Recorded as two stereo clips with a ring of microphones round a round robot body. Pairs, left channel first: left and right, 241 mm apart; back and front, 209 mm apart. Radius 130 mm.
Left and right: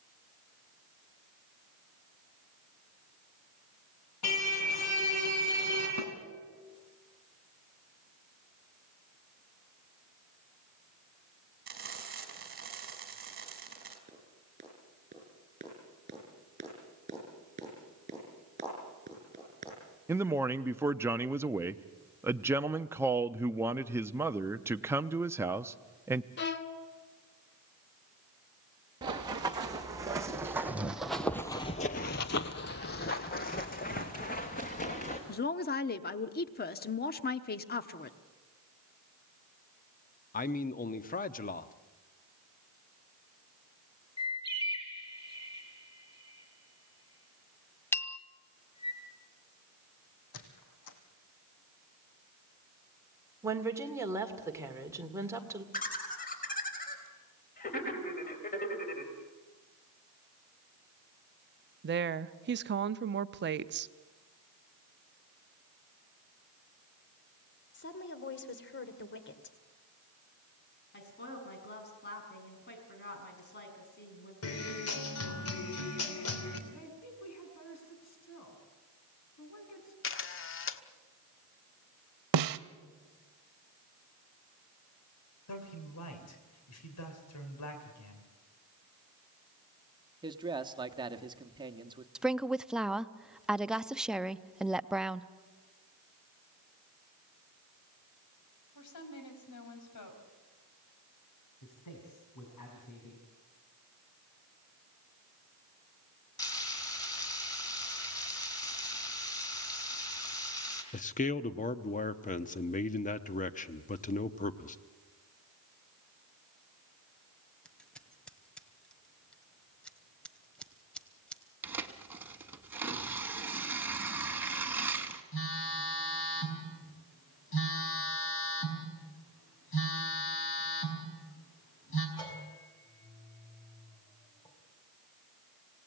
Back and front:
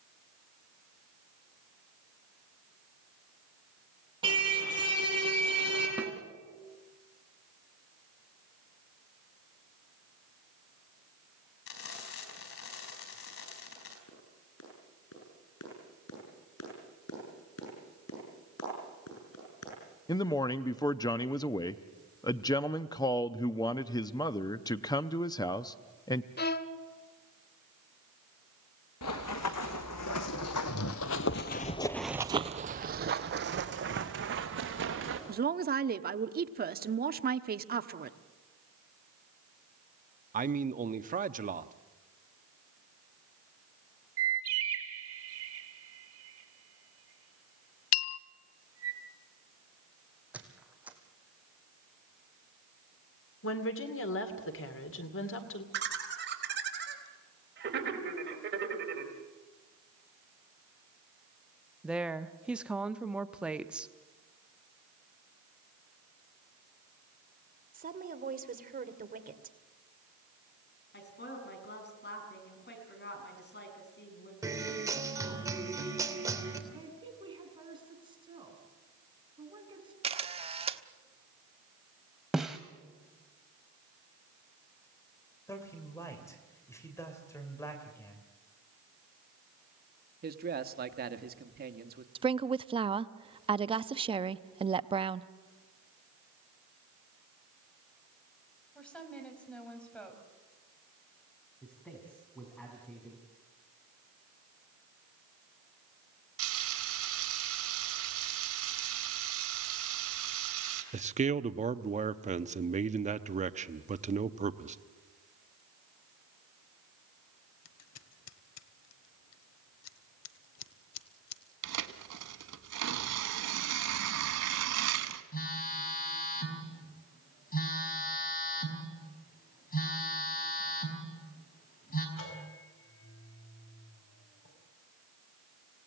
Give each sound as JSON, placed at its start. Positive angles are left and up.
{"t": 4.2, "sound": "a car horn", "azimuth_deg": 70, "distance_m": 9.5}
{"t": 6.0, "sound": "a snare drum", "azimuth_deg": 85, "distance_m": 2.5}
{"t": 11.7, "sound": "frying", "azimuth_deg": -145, "distance_m": 4.0}
{"t": 14.1, "sound": "a clap", "azimuth_deg": -150, "distance_m": 8.5}
{"t": 20.1, "sound": "a man speaking", "azimuth_deg": -150, "distance_m": 0.6}
{"t": 26.4, "sound": "a violin", "azimuth_deg": 135, "distance_m": 1.2}
{"t": 29.0, "sound": "running footsteps", "azimuth_deg": -165, "distance_m": 2.5}
{"t": 35.3, "sound": "a woman speaking", "azimuth_deg": 40, "distance_m": 1.1}
{"t": 40.3, "sound": "a man speaking", "azimuth_deg": 40, "distance_m": 0.9}
{"t": 44.2, "sound": "a bird", "azimuth_deg": 20, "distance_m": 3.5}
{"t": 47.9, "sound": "a bell", "azimuth_deg": 170, "distance_m": 0.6}
{"t": 50.3, "sound": "a squeak", "azimuth_deg": 85, "distance_m": 2.5}
{"t": 53.4, "sound": "a woman speaking", "azimuth_deg": -170, "distance_m": 2.0}
{"t": 55.7, "sound": "laughter", "azimuth_deg": 35, "distance_m": 4.0}
{"t": 61.8, "sound": "a woman speaking", "azimuth_deg": -85, "distance_m": 0.7}
{"t": 67.7, "sound": "a woman speaking", "azimuth_deg": 50, "distance_m": 2.5}
{"t": 70.9, "sound": "a woman speaking", "azimuth_deg": 140, "distance_m": 6.0}
{"t": 74.4, "sound": "a guitar", "azimuth_deg": 75, "distance_m": 3.0}
{"t": 76.7, "sound": "a woman speaking", "azimuth_deg": 70, "distance_m": 6.0}
{"t": 80.0, "sound": "a camera shutter", "azimuth_deg": 60, "distance_m": 1.3}
{"t": 82.3, "sound": "a snare drum", "azimuth_deg": -90, "distance_m": 0.7}
{"t": 85.5, "sound": "a man speaking", "azimuth_deg": 105, "distance_m": 3.0}
{"t": 90.2, "sound": "a man speaking", "azimuth_deg": -25, "distance_m": 1.2}
{"t": 92.2, "sound": "a woman speaking", "azimuth_deg": -5, "distance_m": 0.5}
{"t": 98.8, "sound": "a woman speaking", "azimuth_deg": 95, "distance_m": 5.0}
{"t": 101.6, "sound": "a man speaking", "azimuth_deg": 95, "distance_m": 4.5}
{"t": 106.4, "sound": "frying", "azimuth_deg": 15, "distance_m": 4.0}
{"t": 110.9, "sound": "a man speaking", "azimuth_deg": 45, "distance_m": 0.8}
{"t": 117.7, "sound": "scissors", "azimuth_deg": 175, "distance_m": 0.9}
{"t": 121.6, "sound": "tearing paper", "azimuth_deg": -5, "distance_m": 1.1}
{"t": 125.3, "sound": "a phone buzzing", "azimuth_deg": 130, "distance_m": 4.5}
{"t": 132.2, "sound": "a bell", "azimuth_deg": 165, "distance_m": 4.0}